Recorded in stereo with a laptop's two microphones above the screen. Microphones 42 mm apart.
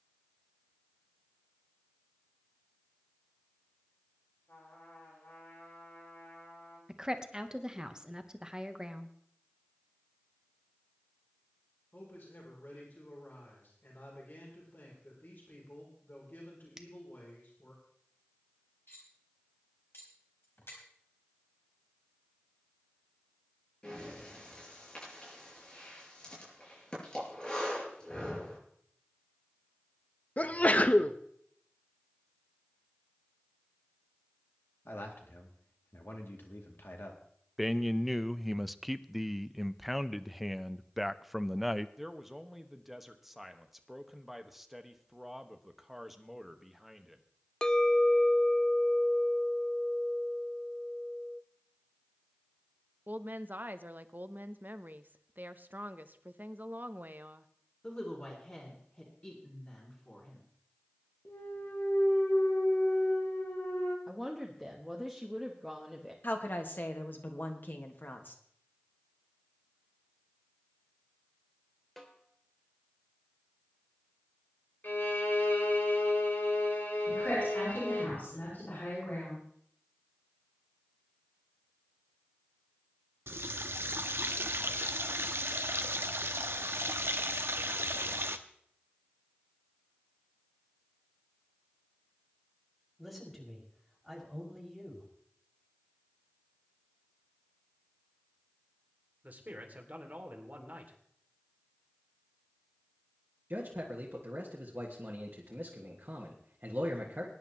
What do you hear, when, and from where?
4.5 s a trumpet: 80° left, 5 m
6.9 s a woman speaking: 15° right (ahead or behind), 0.8 m
11.9 s a man speaking: 55° left (ahead or behind), 3 m
16.8 s a finger snap: 15° right (ahead or behind), 0.8 m
18.9 s cutlery clinking: 80° left, 3.5 m
23.8 s breathing: 20° left (ahead or behind), 6.5 m
30.4 s a sneeze: 40° left (ahead or behind), 0.7 m
34.9 s a man speaking: 70° left (ahead or behind), 2 m
37.6 s a man speaking: 5° right (ahead or behind), 0.6 m
42.0 s a man speaking: 5° right (ahead or behind), 1.2 m
47.6 s a clink: 15° left (ahead or behind), 0.5 m
53.1 s a woman speaking: 50° right (ahead or behind), 0.6 m
57.8 s a woman speaking: 35° left (ahead or behind), 2.5 m
61.2 s a clunk: 75° left (ahead or behind), 2 m
64.1 s a woman speaking: 5° left (ahead or behind), 0.9 m
66.2 s a woman speaking: 55° left (ahead or behind), 1.4 m
72.0 s a snare drum: 5° left (ahead or behind), 3 m
74.8 s a violin: 60° left (ahead or behind), 1.8 m
77.1 s a woman speaking: 55° left (ahead or behind), 7.5 m
83.3 s a running tap: 75° right (ahead or behind), 0.8 m
93.0 s a man speaking: 5° right (ahead or behind), 5.5 m
99.2 s a man speaking: 45° right (ahead or behind), 2.5 m
103.5 s a man speaking: 60° right (ahead or behind), 1.4 m